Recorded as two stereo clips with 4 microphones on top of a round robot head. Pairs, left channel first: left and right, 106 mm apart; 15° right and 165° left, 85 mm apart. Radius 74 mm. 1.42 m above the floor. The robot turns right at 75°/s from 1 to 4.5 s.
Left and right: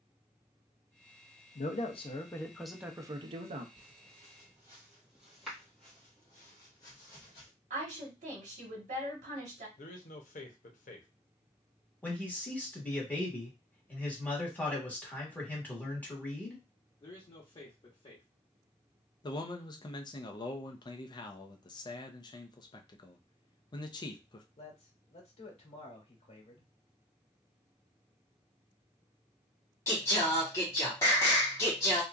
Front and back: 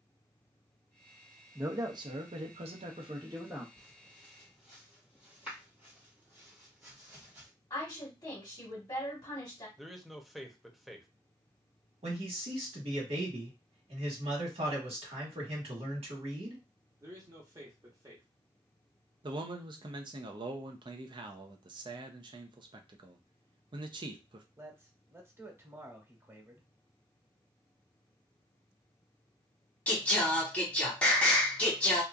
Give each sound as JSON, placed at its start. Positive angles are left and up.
{"t": 1.6, "sound": "a man speaking", "azimuth_deg": 95, "distance_m": 0.7}
{"t": 3.8, "sound": "footsteps", "azimuth_deg": -145, "distance_m": 1.7}
{"t": 7.7, "sound": "a woman speaking", "azimuth_deg": -75, "distance_m": 1.4}
{"t": 9.8, "sound": "a man speaking", "azimuth_deg": 75, "distance_m": 0.8}
{"t": 12.0, "sound": "a man speaking", "azimuth_deg": 165, "distance_m": 1.4}
{"t": 17.0, "sound": "a man speaking", "azimuth_deg": 120, "distance_m": 0.9}
{"t": 19.2, "sound": "a man speaking", "azimuth_deg": 140, "distance_m": 0.6}
{"t": 24.6, "sound": "a man speaking", "azimuth_deg": 110, "distance_m": 1.3}
{"t": 29.9, "sound": "singing", "azimuth_deg": 45, "distance_m": 0.9}